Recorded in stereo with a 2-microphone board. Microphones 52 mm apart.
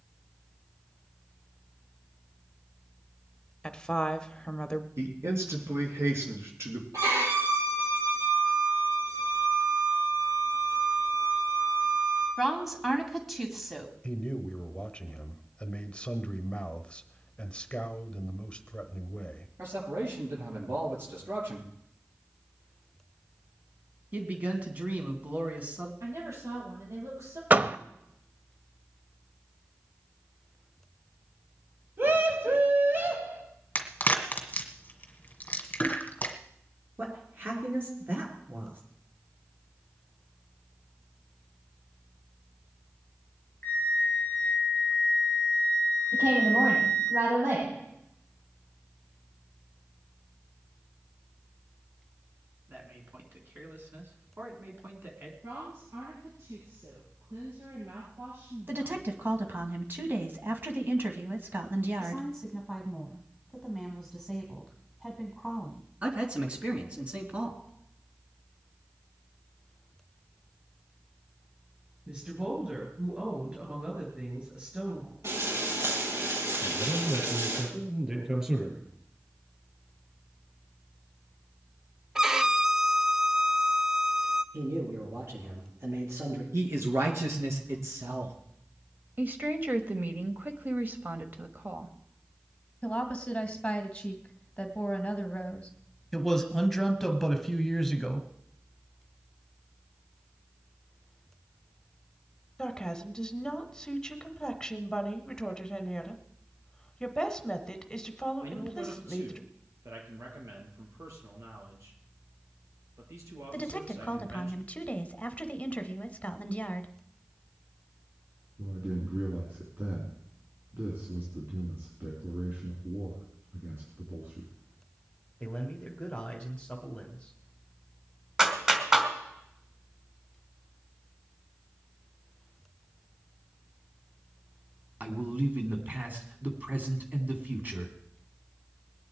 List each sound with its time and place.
3.6 s a woman speaking: 20° left (ahead or behind), 0.9 m
5.0 s a man speaking: 65° right (ahead or behind), 3.5 m
6.9 s a violin: 80° right, 8.5 m
12.4 s a woman speaking: centre (ahead or behind), 2.5 m
14.0 s a man speaking: 25° left (ahead or behind), 1.0 m
19.6 s a man speaking: 60° right (ahead or behind), 7 m
24.1 s a man speaking: 30° right (ahead or behind), 2.5 m
26.0 s a woman speaking: 80° right, 9.5 m
27.5 s a door slam: 35° right (ahead or behind), 0.7 m
32.0 s a scream: 45° right (ahead or behind), 1.7 m
33.8 s a crack: 35° left (ahead or behind), 1.8 m
37.0 s a woman speaking: 45° right (ahead or behind), 5 m
43.6 s a flute: 35° left (ahead or behind), 2 m
46.1 s a woman speaking: 75° right (ahead or behind), 9 m
52.7 s a man speaking: 45° right (ahead or behind), 3.5 m
55.4 s a woman speaking: 65° right (ahead or behind), 5.5 m
58.7 s a woman speaking: 45° right (ahead or behind), 2 m
62.0 s a woman speaking: 5° right (ahead or behind), 1.8 m
66.0 s a man speaking: 25° right (ahead or behind), 3 m
72.1 s a woman speaking: 25° right (ahead or behind), 4 m
75.2 s frying: 70° right (ahead or behind), 9 m
76.6 s a man speaking: 20° right (ahead or behind), 6 m
82.2 s a violin: 10° right (ahead or behind), 0.7 m
84.5 s a man speaking: 65° right (ahead or behind), 7 m
86.5 s a man speaking: 65° right (ahead or behind), 3.5 m
89.2 s a woman speaking: 40° right (ahead or behind), 1.4 m
92.8 s a woman speaking: 25° left (ahead or behind), 2 m
96.1 s a man speaking: 5° left (ahead or behind), 1.9 m
102.6 s a woman speaking: 15° left (ahead or behind), 1.4 m
108.4 s a man speaking: 75° right (ahead or behind), 5 m
113.5 s a woman speaking: 30° left (ahead or behind), 1.1 m
118.6 s a man speaking: 50° right (ahead or behind), 3.5 m
125.4 s a man speaking: 20° left (ahead or behind), 1.5 m
128.4 s a clap: 15° right (ahead or behind), 2 m
135.0 s a man speaking: 35° right (ahead or behind), 2.5 m